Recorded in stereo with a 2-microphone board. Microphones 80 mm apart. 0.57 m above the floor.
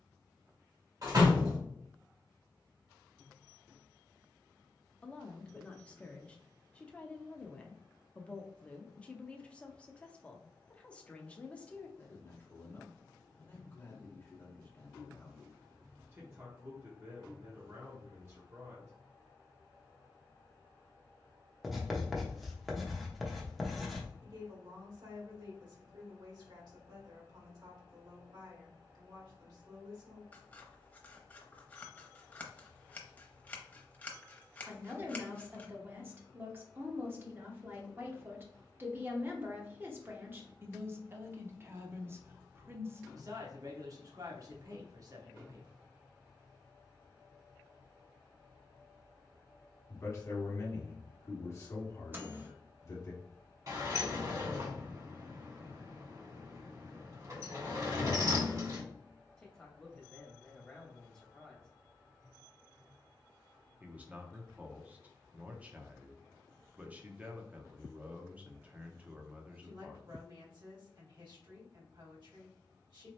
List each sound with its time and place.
1.0 s a door slam: 50° right (ahead or behind), 1.7 m
5.0 s a woman speaking: 15° left (ahead or behind), 0.6 m
12.0 s a man speaking: 25° left (ahead or behind), 1.0 m
16.1 s a man speaking: 30° right (ahead or behind), 0.9 m
21.6 s writing: centre (ahead or behind), 0.8 m
24.2 s a woman speaking: 55° right (ahead or behind), 1.8 m
30.3 s scissors: 20° left (ahead or behind), 0.7 m
34.7 s a woman speaking: 25° right (ahead or behind), 1.0 m
40.6 s a woman speaking: 30° right (ahead or behind), 0.6 m
43.1 s a man speaking: 45° right (ahead or behind), 0.9 m
49.9 s a man speaking: 40° left (ahead or behind), 1.5 m
52.1 s a microwave: 25° right (ahead or behind), 0.6 m
53.7 s a sliding door: 40° right (ahead or behind), 2 m
59.4 s a man speaking: 10° left (ahead or behind), 0.9 m
63.8 s a man speaking: 15° right (ahead or behind), 0.6 m
69.6 s a woman speaking: 60° right (ahead or behind), 1.6 m